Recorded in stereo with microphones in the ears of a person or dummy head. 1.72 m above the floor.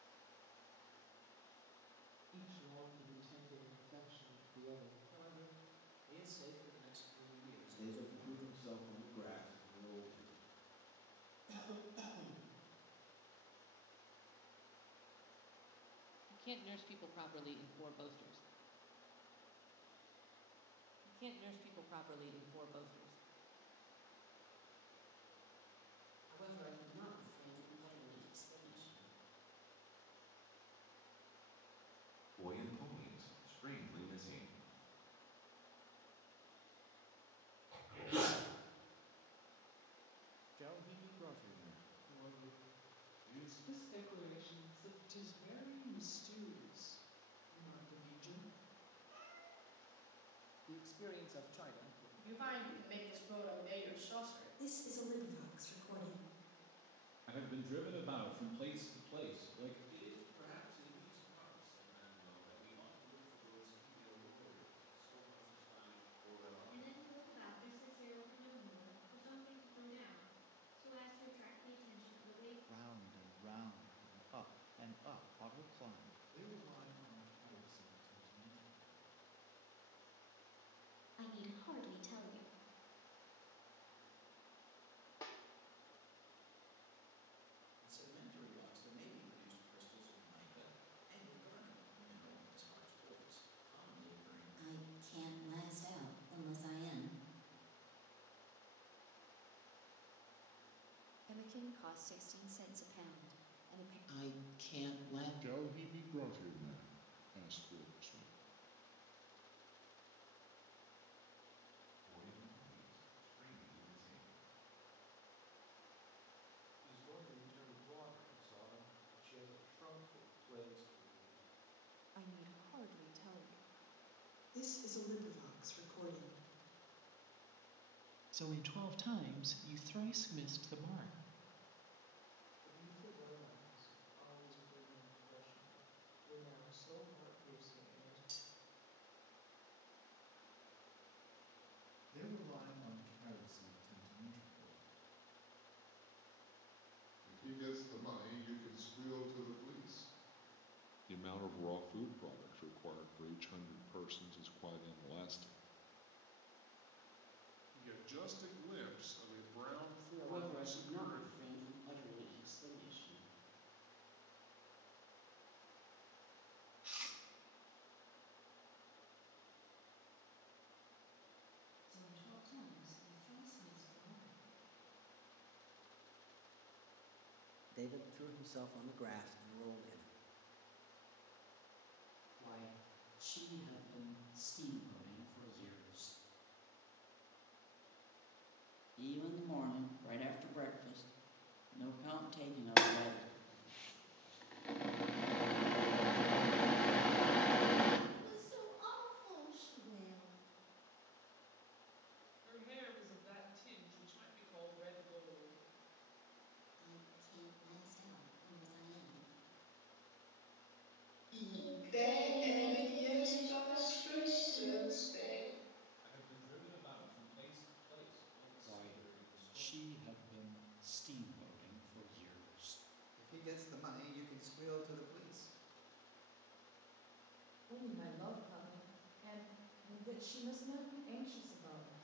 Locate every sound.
2.3 s a woman speaking: 10° right (ahead or behind), 1.7 m; by 5.0 s 70° right (ahead or behind), 0.8 m
5.1 s a man speaking: 60° right (ahead or behind), 1.5 m
7.7 s a man speaking: 15° left (ahead or behind), 1.0 m
11.5 s a cough: 70° right (ahead or behind), 2 m
16.3 s a man speaking: 30° left (ahead or behind), 0.6 m
21.1 s a man speaking: 35° right (ahead or behind), 0.6 m
26.3 s a woman speaking: 80° right, 2.5 m
32.4 s a man speaking: 25° left (ahead or behind), 1.2 m
37.7 s a zipper: 10° right (ahead or behind), 3.5 m
40.6 s a man speaking: 25° right (ahead or behind), 0.6 m
42.1 s a man speaking: 55° left (ahead or behind), 1.1 m
43.7 s a woman speaking: 50° left (ahead or behind), 1.0 m
45.1 s a woman speaking: 80° left, 1.7 m
49.1 s a cat meowing: 65° right (ahead or behind), 2.5 m
50.7 s a man speaking: 15° left (ahead or behind), 0.7 m
52.2 s a woman speaking: 80° right, 3.5 m
54.6 s a woman speaking: 60° left (ahead or behind), 1.3 m
57.3 s a man speaking: 50° right (ahead or behind), 0.7 m
59.9 s a man speaking: 75° right (ahead or behind), 1.7 m
66.7 s a woman speaking: 85° left, 1.6 m
72.7 s a man speaking: 30° right (ahead or behind), 0.6 m
76.3 s a man speaking: 30° right (ahead or behind), 2.0 m
81.2 s a woman speaking: 70° left (ahead or behind), 1.4 m
85.2 s a snare drum: 20° left (ahead or behind), 1.0 m
87.8 s a man speaking: 70° right (ahead or behind), 3 m
94.6 s a woman speaking: 55° right (ahead or behind), 1.1 m
101.3 s a woman speaking: 60° right (ahead or behind), 0.7 m
104.1 s a woman speaking: 40° left (ahead or behind), 1.3 m
105.4 s a man speaking: 30° right (ahead or behind), 0.6 m
112.1 s a man speaking: 15° right (ahead or behind), 2 m
116.8 s a man speaking: 5° right (ahead or behind), 1.3 m
122.2 s a woman speaking: 50° right (ahead or behind), 0.5 m
124.5 s a woman speaking: 85° left, 1.6 m
128.3 s a woman speaking: 50° right (ahead or behind), 0.7 m
132.6 s a woman speaking: 45° left (ahead or behind), 3 m
138.3 s cutlery clinking: 45° right (ahead or behind), 3 m
142.1 s a man speaking: 55° right (ahead or behind), 3 m
147.2 s a man speaking: 25° left (ahead or behind), 4 m
151.1 s a man speaking: 40° left (ahead or behind), 0.5 m
157.7 s a man speaking: 80° right, 1.2 m
160.2 s a woman speaking: 10° right (ahead or behind), 1.4 m
166.8 s chewing: 10° right (ahead or behind), 0.9 m
171.9 s a woman speaking: 35° left (ahead or behind), 3 m
177.7 s a man speaking: 55° right (ahead or behind), 0.6 m
182.4 s a man speaking: 65° left (ahead or behind), 1.4 m
189.0 s a man speaking: 40° left (ahead or behind), 1.0 m
192.8 s boiling: 10° left (ahead or behind), 0.6 m
198.1 s a woman speaking: 35° right (ahead or behind), 3.5 m
202.4 s a woman speaking: 5° left (ahead or behind), 3.5 m
206.8 s a woman speaking: 85° left, 1.7 m
211.3 s singing: 65° left (ahead or behind), 1.7 m
216.0 s a man speaking: 20° left (ahead or behind), 3 m
218.7 s a man speaking: 35° right (ahead or behind), 1.0 m
223.2 s a man speaking: 70° right (ahead or behind), 1.6 m
227.7 s a woman speaking: 15° right (ahead or behind), 2.5 m